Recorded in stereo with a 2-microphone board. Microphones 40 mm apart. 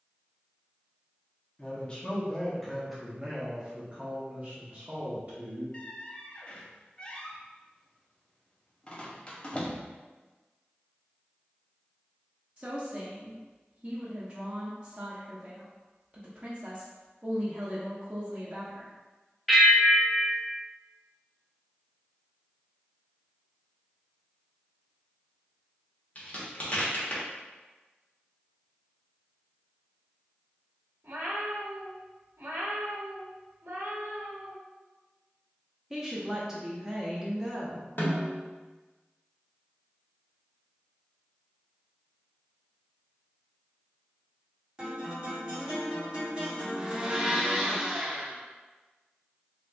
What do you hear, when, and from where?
1.6 s a man speaking: 25° left (ahead or behind), 1.0 m; by 5.6 s 40° right (ahead or behind), 1.7 m
5.7 s a squeak: 25° left (ahead or behind), 0.7 m
12.6 s a woman speaking: 35° right (ahead or behind), 0.8 m
19.5 s a bell: 5° left (ahead or behind), 0.6 m
26.1 s a crack: 40° left (ahead or behind), 1.2 m
31.0 s a cat meowing: 75° right (ahead or behind), 1.0 m
35.9 s a woman speaking: 10° right (ahead or behind), 0.5 m
38.0 s a snare drum: 55° left (ahead or behind), 1.1 m
44.8 s a guitar: 25° right (ahead or behind), 1.4 m
46.8 s a blender: 20° right (ahead or behind), 0.7 m